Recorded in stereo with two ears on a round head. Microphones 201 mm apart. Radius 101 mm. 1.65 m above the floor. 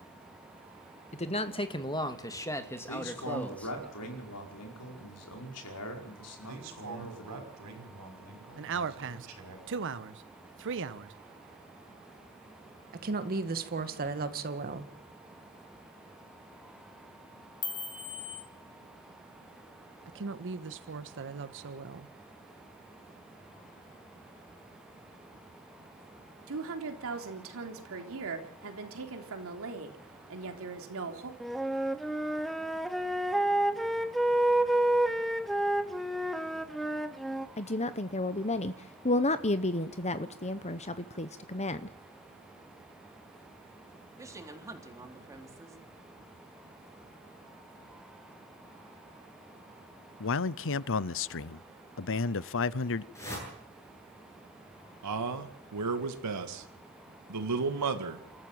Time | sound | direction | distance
1.1 | a man speaking | 30° left (ahead or behind) | 1.6 m
2.9 | a man speaking | 75° left (ahead or behind) | 5.5 m
6.5 | a man speaking | 85° right | 6 m
8.6 | a man speaking | 55° right (ahead or behind) | 1.4 m
12.9 | a woman speaking | 40° right (ahead or behind) | 1.8 m
17.6 | a chime | 50° left (ahead or behind) | 3 m
20.1 | a woman speaking | 60° right (ahead or behind) | 1.3 m
26.5 | a woman speaking | 65° right (ahead or behind) | 3.5 m
31.4 | a flute | centre (ahead or behind) | 1.1 m
37.6 | a woman speaking | 30° left (ahead or behind) | 0.7 m
44.2 | a woman speaking | 15° right (ahead or behind) | 3.5 m
50.2 | a man speaking | 60° left (ahead or behind) | 0.6 m
53.1 | a whoosh | 15° left (ahead or behind) | 9.5 m
55.0 | a man speaking | 85° right | 2.5 m